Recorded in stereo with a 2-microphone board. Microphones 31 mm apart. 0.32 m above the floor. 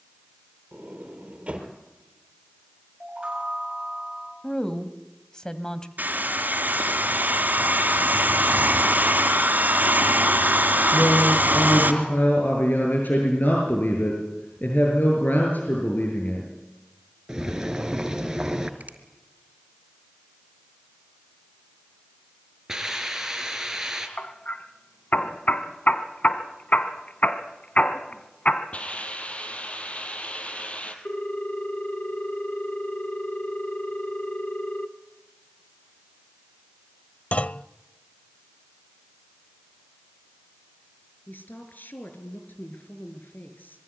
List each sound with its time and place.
0.7 s a sliding door: 35° right (ahead or behind), 4.5 m
3.0 s a chime: 35° right (ahead or behind), 5.5 m
4.4 s a woman speaking: 20° left (ahead or behind), 2 m
6.0 s a hair dryer: 65° right (ahead or behind), 4 m
10.9 s a man speaking: 70° left (ahead or behind), 6.5 m
17.3 s boiling: 15° right (ahead or behind), 2.5 m
18.8 s a finger snap: 50° right (ahead or behind), 4 m
22.7 s a hiss: 15° right (ahead or behind), 5.5 m
24.2 s hammering: 50° left (ahead or behind), 2 m
28.7 s a hiss: 40° left (ahead or behind), 3.5 m
31.1 s a ringtone: 50° left (ahead or behind), 2.0 m
37.3 s a clunk: 45° left (ahead or behind), 0.6 m
41.3 s a woman speaking: 70° left (ahead or behind), 5 m